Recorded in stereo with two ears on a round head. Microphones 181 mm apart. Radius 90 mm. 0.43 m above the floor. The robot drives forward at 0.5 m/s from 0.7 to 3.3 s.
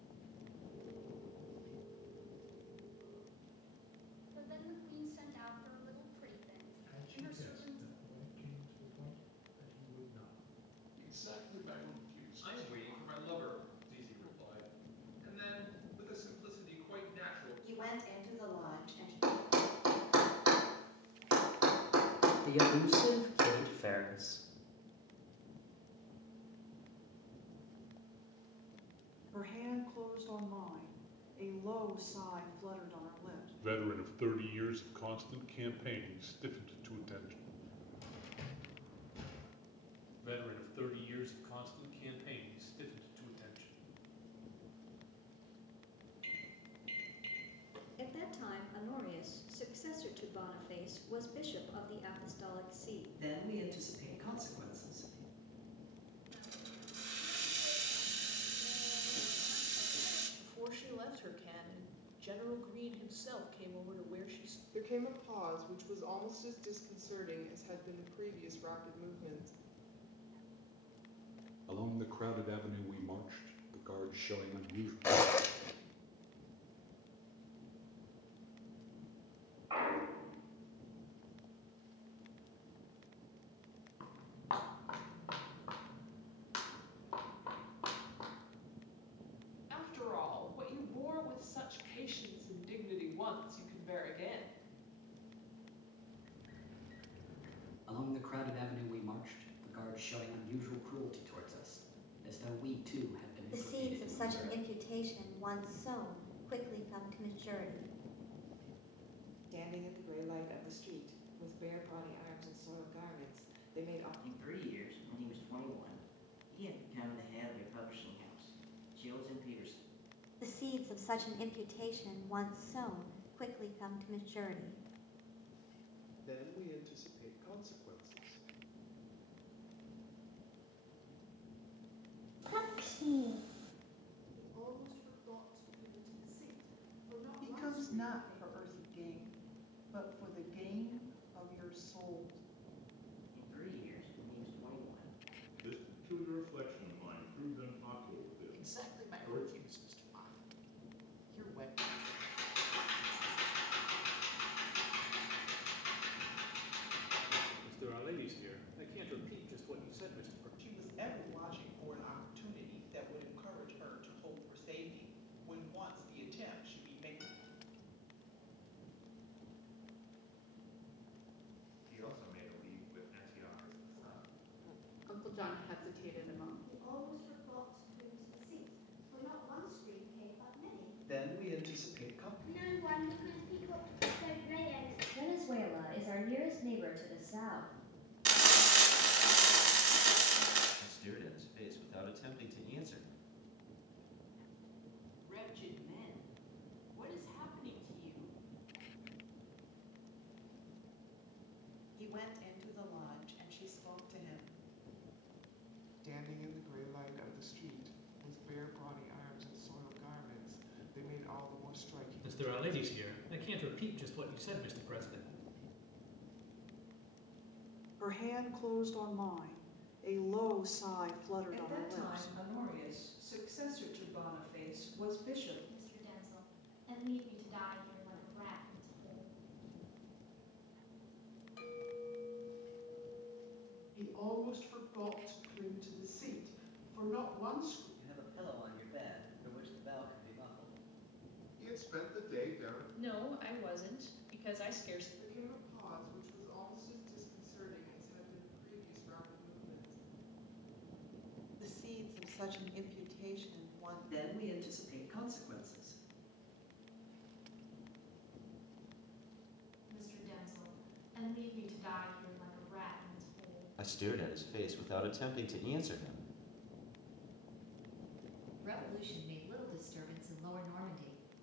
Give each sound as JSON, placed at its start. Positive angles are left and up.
{"t": 4.3, "sound": "a woman speaking", "side_deg": -55, "distance_m": 2.5}
{"t": 6.9, "sound": "a man speaking", "side_deg": 25, "distance_m": 6.0}
{"t": 11.0, "sound": "a man speaking", "side_deg": -40, "distance_m": 3.0}
{"t": 12.4, "sound": "a man speaking", "side_deg": 40, "distance_m": 5.0}
{"t": 17.6, "sound": "a woman speaking", "side_deg": 30, "distance_m": 5.5}
{"t": 19.2, "sound": "a thud", "side_deg": -85, "distance_m": 2.5}
{"t": 22.4, "sound": "a woman speaking", "side_deg": 15, "distance_m": 1.9}
{"t": 29.3, "sound": "a woman speaking", "side_deg": -10, "distance_m": 1.3}
{"t": 33.6, "sound": "a man speaking", "side_deg": -35, "distance_m": 0.9}
{"t": 37.5, "sound": "a cupboard door", "side_deg": 15, "distance_m": 4.0}
{"t": 40.2, "sound": "a man speaking", "side_deg": 20, "distance_m": 2.0}
{"t": 46.2, "sound": "a microwave", "side_deg": -30, "distance_m": 1.2}
{"t": 48.0, "sound": "a woman speaking", "side_deg": 30, "distance_m": 1.5}
{"t": 53.2, "sound": "a man speaking", "side_deg": -70, "distance_m": 3.5}
{"t": 56.3, "sound": "a hiss", "side_deg": -60, "distance_m": 0.8}
{"t": 60.4, "sound": "a woman speaking", "side_deg": -30, "distance_m": 1.1}
{"t": 64.7, "sound": "a woman speaking", "side_deg": -35, "distance_m": 1.2}
{"t": 71.7, "sound": "a man speaking", "side_deg": -25, "distance_m": 0.8}
{"t": 75.0, "sound": "a zipper", "side_deg": 10, "distance_m": 0.6}
{"t": 79.7, "sound": "a clunk", "side_deg": -25, "distance_m": 1.6}
{"t": 84.0, "sound": "footsteps", "side_deg": 60, "distance_m": 3.0}
{"t": 89.7, "sound": "a woman speaking", "side_deg": 45, "distance_m": 3.0}
{"t": 96.1, "sound": "a sliding door", "side_deg": 65, "distance_m": 1.3}
{"t": 97.9, "sound": "a man speaking", "side_deg": 0, "distance_m": 3.5}
{"t": 103.5, "sound": "a woman speaking", "side_deg": 15, "distance_m": 1.9}
{"t": 109.5, "sound": "a woman speaking", "side_deg": -30, "distance_m": 0.9}
{"t": 114.2, "sound": "a man speaking", "side_deg": 50, "distance_m": 4.5}
{"t": 120.4, "sound": "a woman speaking", "side_deg": 10, "distance_m": 0.8}
{"t": 126.2, "sound": "a man speaking", "side_deg": 20, "distance_m": 0.9}
{"t": 132.4, "sound": "a child speaking", "side_deg": -25, "distance_m": 1.1}
{"t": 134.3, "sound": "a woman speaking", "side_deg": -65, "distance_m": 3.0}
{"t": 137.4, "sound": "a woman speaking", "side_deg": 0, "distance_m": 2.5}
{"t": 143.3, "sound": "a man speaking", "side_deg": 60, "distance_m": 6.0}
{"t": 145.6, "sound": "a man speaking", "side_deg": -55, "distance_m": 3.5}
{"t": 148.5, "sound": "a man speaking", "side_deg": -25, "distance_m": 1.3}
{"t": 151.8, "sound": "typing on a keyboard", "side_deg": 35, "distance_m": 5.0}
{"t": 157.6, "sound": "a man speaking", "side_deg": -15, "distance_m": 1.1}
{"t": 160.6, "sound": "a woman speaking", "side_deg": -35, "distance_m": 2.5}
{"t": 167.2, "sound": "a guitar", "side_deg": 10, "distance_m": 4.0}
{"t": 171.9, "sound": "a man speaking", "side_deg": 45, "distance_m": 4.0}
{"t": 175.1, "sound": "a woman speaking", "side_deg": 20, "distance_m": 1.2}
{"t": 176.7, "sound": "a woman speaking", "side_deg": 55, "distance_m": 2.5}
{"t": 181.1, "sound": "a man speaking", "side_deg": 10, "distance_m": 1.9}
{"t": 182.4, "sound": "a child speaking", "side_deg": 45, "distance_m": 1.0}
{"t": 185.2, "sound": "a woman speaking", "side_deg": -15, "distance_m": 2.0}
{"t": 188.2, "sound": "frying", "side_deg": -80, "distance_m": 1.5}
{"t": 190.8, "sound": "a man speaking", "side_deg": 50, "distance_m": 2.0}
{"t": 195.2, "sound": "a man speaking", "side_deg": 30, "distance_m": 3.5}
{"t": 202.0, "sound": "a woman speaking", "side_deg": 50, "distance_m": 2.0}
{"t": 206.0, "sound": "a woman speaking", "side_deg": -25, "distance_m": 1.4}
{"t": 212.2, "sound": "a man speaking", "side_deg": -30, "distance_m": 1.4}
{"t": 218.0, "sound": "a woman speaking", "side_deg": 15, "distance_m": 1.1}
{"t": 221.5, "sound": "a woman speaking", "side_deg": -60, "distance_m": 3.0}
{"t": 225.7, "sound": "a woman speaking", "side_deg": -25, "distance_m": 3.0}
{"t": 231.6, "sound": "a clink", "side_deg": 55, "distance_m": 1.3}
{"t": 233.9, "sound": "a woman speaking", "side_deg": 10, "distance_m": 4.5}
{"t": 238.0, "sound": "a man speaking", "side_deg": -30, "distance_m": 3.0}
{"t": 241.6, "sound": "a man speaking", "side_deg": 45, "distance_m": 4.5}
{"t": 242.9, "sound": "a woman speaking", "side_deg": 35, "distance_m": 2.5}
{"t": 245.2, "sound": "a woman speaking", "side_deg": 50, "distance_m": 6.0}
{"t": 251.6, "sound": "a woman speaking", "side_deg": -30, "distance_m": 1.2}
{"t": 254.1, "sound": "a man speaking", "side_deg": 5, "distance_m": 3.5}
{"t": 259.9, "sound": "a woman speaking", "side_deg": 0, "distance_m": 4.0}
{"t": 263.8, "sound": "a man speaking", "side_deg": 20, "distance_m": 0.9}
{"t": 268.6, "sound": "a woman speaking", "side_deg": -55, "distance_m": 2.5}